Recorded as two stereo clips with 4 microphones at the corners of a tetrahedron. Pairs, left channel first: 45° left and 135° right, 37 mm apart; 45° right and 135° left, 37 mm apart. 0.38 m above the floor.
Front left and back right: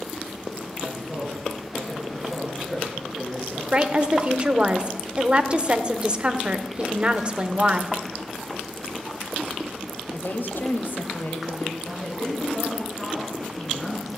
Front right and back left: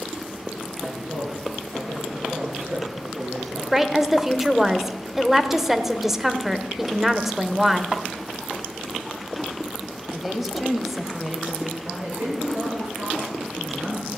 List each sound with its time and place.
0.8 s a man speaking: 135° left, 7.5 m
3.7 s a woman speaking: 150° right, 0.9 m
10.1 s a woman speaking: 50° left, 1.6 m
11.8 s a woman speaking: 115° left, 7 m